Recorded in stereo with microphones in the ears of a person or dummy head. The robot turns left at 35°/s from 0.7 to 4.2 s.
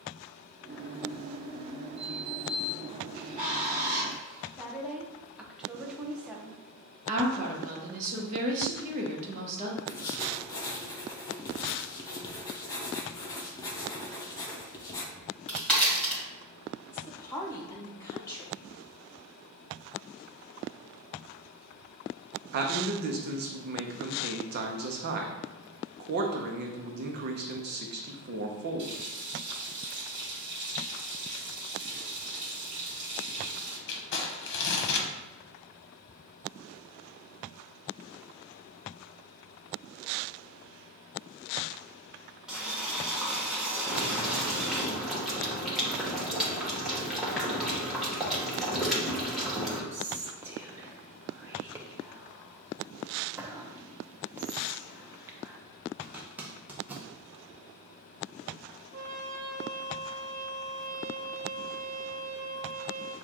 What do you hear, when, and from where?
3.1 s a bird: 40° right, 1.2 m; by 4.5 s 75° right, 1.2 m
4.6 s a woman speaking: centre (ahead or behind), 0.5 m
7.1 s a woman speaking: 40° right (ahead or behind), 1.0 m
9.9 s writing: 20° left (ahead or behind), 0.7 m
15.2 s a crack: 10° left (ahead or behind), 2 m
16.9 s a woman speaking: 20° left (ahead or behind), 0.9 m
22.5 s a man speaking: 50° right (ahead or behind), 0.7 m
28.8 s a running tap: 40° right (ahead or behind), 1.9 m
33.9 s crumpling: 60° left (ahead or behind), 0.8 m
42.5 s boiling: 5° right (ahead or behind), 1.1 m
43.9 s boiling: centre (ahead or behind), 1.2 m
49.9 s whispering: 15° right (ahead or behind), 0.7 m
56.0 s a zipper: 10° right (ahead or behind), 0.6 m
58.9 s a trumpet: 40° right (ahead or behind), 0.7 m